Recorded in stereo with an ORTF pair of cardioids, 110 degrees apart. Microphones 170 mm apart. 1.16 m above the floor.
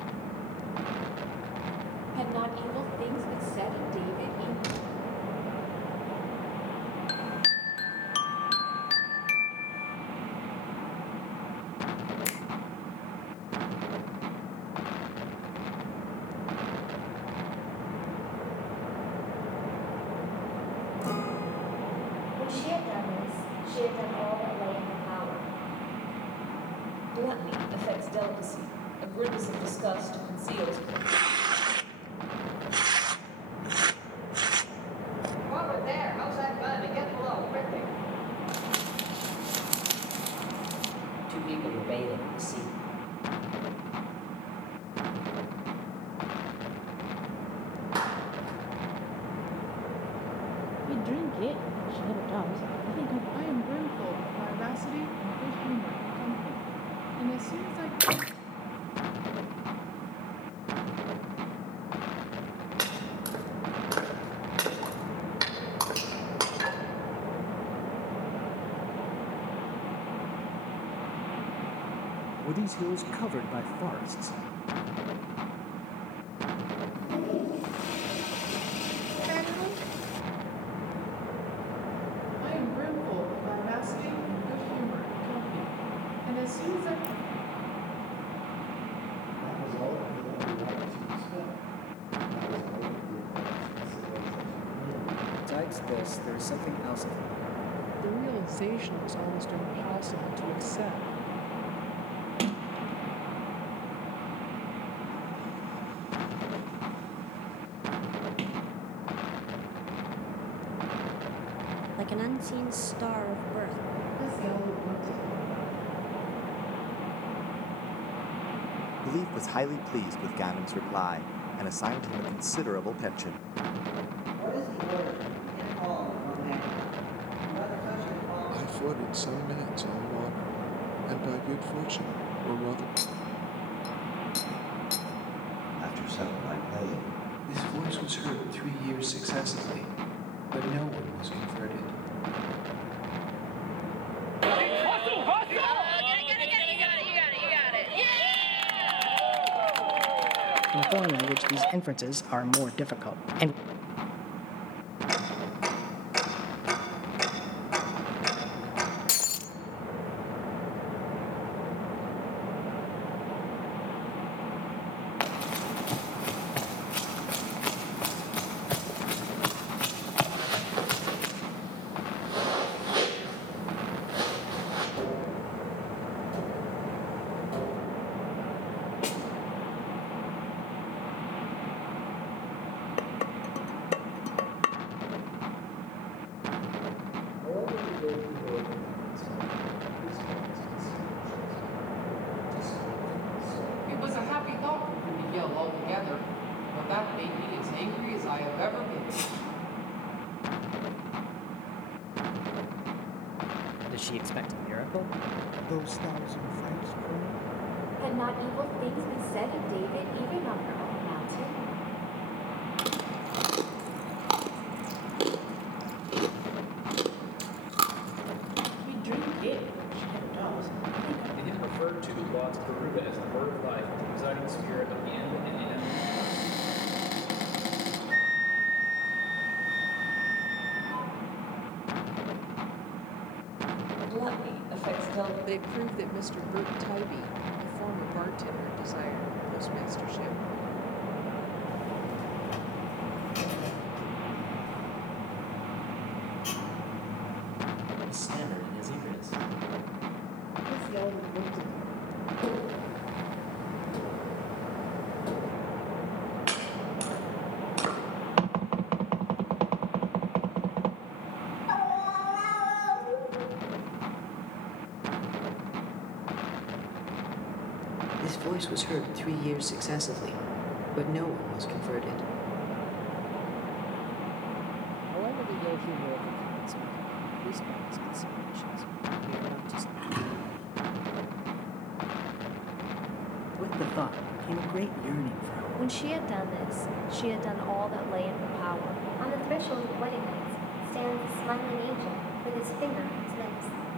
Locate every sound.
2.1 s a woman speaking: 40° right, 4 m; by 4.5 s 45° right, 5.5 m
4.6 s a door slam: 65° right, 2.5 m
7.1 s a chime: 35° left, 1.2 m
12.2 s a finger snap: 40° left, 0.5 m
21.0 s a guitar: 15° left, 1.1 m
22.4 s a woman speaking: 5° right, 5.5 m
27.1 s a woman speaking: 40° right, 6 m
30.9 s tearing paper: 25° right, 0.6 m
35.5 s a woman speaking: 15° right, 7.5 m
38.5 s crumpling: 35° right, 1.5 m
41.3 s a man speaking: 10° right, 7 m
48.0 s a clap: 25° right, 4 m
50.8 s a woman speaking: straight ahead, 1.0 m
53.3 s a woman speaking: 5° right, 1.7 m
58.0 s a splash: 10° right, 0.6 m
62.8 s chopping: 25° right, 4 m
66.0 s a finger snap: 25° right, 6.5 m
72.4 s a man speaking: 15° left, 0.7 m
77.0 s a toilet flushing: 45° left, 0.8 m
79.2 s a child speaking: 55° right, 1.1 m
82.4 s a woman speaking: 55° right, 10 m
87.0 s a ringtone: 45° right, 4 m
89.4 s a man speaking: 70° right, 7 m
95.5 s a man speaking: 70° left, 1.8 m
98.0 s a woman speaking: 65° right, 1.2 m
102.4 s a sliding door: 35° right, 0.9 m
112.0 s a woman speaking: 60° right, 1.1 m
114.2 s a woman speaking: 50° right, 7.5 m
119.0 s a man speaking: 20° left, 0.6 m
124.4 s a man speaking: 55° right, 7 m
128.5 s a man speaking: 35° right, 1.1 m
133.0 s a clink: 65° left, 1.2 m
135.8 s a man speaking: 20° right, 7 m
137.5 s a man speaking: 10° right, 8 m
144.4 s a shout: 35° right, 0.5 m
150.7 s a man speaking: 5° left, 0.6 m
152.5 s breaking glass: 25° right, 1.2 m
155.1 s ticking: straight ahead, 5.5 m
159.1 s breaking glass: 55° left, 0.9 m
165.2 s running footsteps: 10° left, 4.5 m
170.3 s footsteps: 25° right, 5 m
175.0 s tapping: 30° right, 5.5 m
179.0 s a snare drum: 45° left, 3.5 m
183.0 s dishes clattering: 45° left, 0.7 m
187.4 s a man speaking: 15° left, 5.5 m
193.9 s a woman speaking: 40° right, 8 m
199.1 s a whoosh: 45° left, 4 m
203.9 s a man speaking: 60° left, 0.7 m
205.7 s a man speaking: 40° left, 0.9 m
208.0 s a woman speaking: 10° right, 6 m
212.8 s chewing: 35° right, 1.8 m
218.8 s a woman speaking: 55° right, 7 m
221.4 s a man speaking: 60° left, 4 m
225.8 s a cupboard door: 60° left, 3.5 m
228.1 s a flute: 5° right, 1.8 m
234.1 s a woman speaking: 30° right, 8 m
235.4 s a woman speaking: 55° right, 1.2 m
241.7 s a buzzer: 45° left, 2 m
248.1 s a man speaking: 40° right, 6 m
250.7 s a woman speaking: 45° left, 2 m
252.4 s tapping: 30° left, 2 m
256.5 s chopping: 40° right, 5 m
258.4 s knocking: 40° right, 0.6 m
261.7 s a scream: 50° left, 4 m
268.2 s a man speaking: straight ahead, 3.5 m
275.1 s a man speaking: 50° right, 0.6 m
279.9 s a thud: 10° right, 5.5 m
283.6 s a man speaking: 10° left, 2 m
285.8 s a woman speaking: straight ahead, 1.6 m
289.2 s a woman speaking: 10° right, 6 m